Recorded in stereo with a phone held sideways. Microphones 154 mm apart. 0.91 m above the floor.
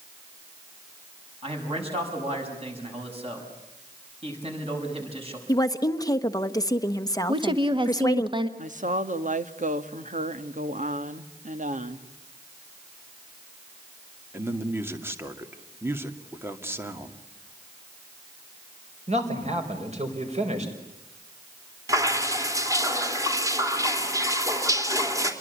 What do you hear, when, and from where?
1.4 s a man speaking: 40° right (ahead or behind), 7 m
5.5 s a woman speaking: 25° left (ahead or behind), 1.3 m
7.3 s a woman speaking: 30° right (ahead or behind), 1.6 m
8.6 s a woman speaking: 55° right (ahead or behind), 1.6 m
14.3 s a man speaking: 15° right (ahead or behind), 2.5 m
19.1 s a man speaking: 45° right (ahead or behind), 5 m
21.9 s dripping: 20° right (ahead or behind), 3 m